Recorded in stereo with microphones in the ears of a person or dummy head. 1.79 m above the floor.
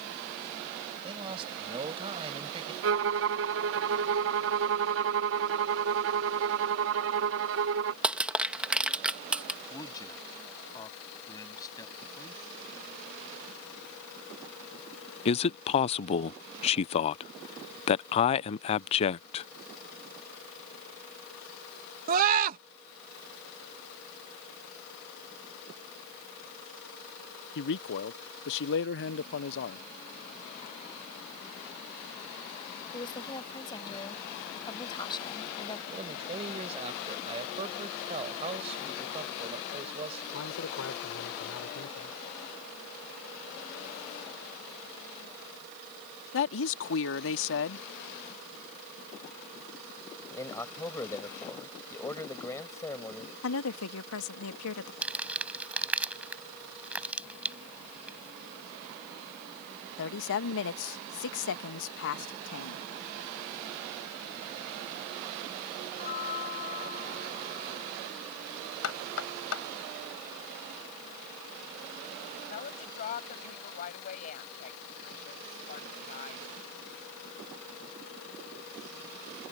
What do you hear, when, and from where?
1.0 s a man speaking: 30° right (ahead or behind)
2.8 s a violin: 75° right (ahead or behind)
8.0 s crushing: 5° right (ahead or behind)
9.7 s a man speaking: 20° left (ahead or behind)
15.2 s a man speaking: 35° left (ahead or behind)
22.1 s a scream: 50° right (ahead or behind)
27.6 s a man speaking: 65° left (ahead or behind)
32.9 s a woman speaking: 25° left (ahead or behind)
35.9 s a man speaking: 35° right (ahead or behind)
40.3 s a man speaking: 80° left
46.3 s a woman speaking: 70° left (ahead or behind)
50.3 s a man speaking: 15° left (ahead or behind)
53.4 s a woman speaking: 80° left
55.0 s crumpling: 10° right (ahead or behind)
60.0 s a woman speaking: 70° left (ahead or behind)
65.8 s a chime: 45° left (ahead or behind)
68.8 s knocking: 85° left
72.5 s a woman speaking: 45° left (ahead or behind)